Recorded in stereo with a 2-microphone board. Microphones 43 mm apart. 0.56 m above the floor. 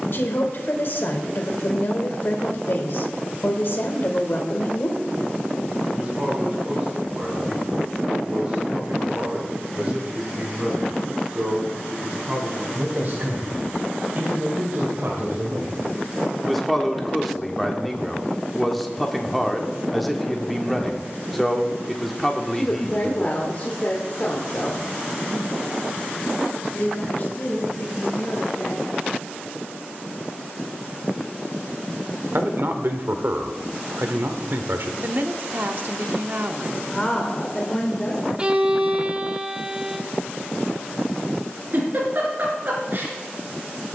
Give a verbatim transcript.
She hoped for the sight of a familiar freckled face or the sound of a welcoming word. His father was close to the fire. He was humming hard, as if he had been running, so it was probably... Let us come. It is a little farther away. He was followed closely by the Negro, who was puffing hard, as if he had been running, so it was probably he... Very well, she said so-and-so. We understood if you knew it better. Had it not been for her, I do not think I should... The minutes passed and became hours. Ah, and one does.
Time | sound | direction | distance
0.1 | a woman speaking | 55° left (ahead or behind) | 1.9 m
5.9 | a man speaking | 30° right (ahead or behind) | 4 m
12.8 | a man speaking | 60° right (ahead or behind) | 2.5 m
16.4 | a man speaking | centre (ahead or behind) | 1.3 m
22.5 | a woman speaking | 40° left (ahead or behind) | 1.5 m
26.7 | a woman speaking | 45° left (ahead or behind) | 4.5 m
32.3 | a man speaking | 60° right (ahead or behind) | 1.3 m
35.0 | a woman speaking | 45° right (ahead or behind) | 1.0 m
36.9 | a woman speaking | 15° left (ahead or behind) | 1.6 m
38.4 | a violin | 25° right (ahead or behind) | 0.9 m
41.7 | a giggle | 55° right (ahead or behind) | 3.5 m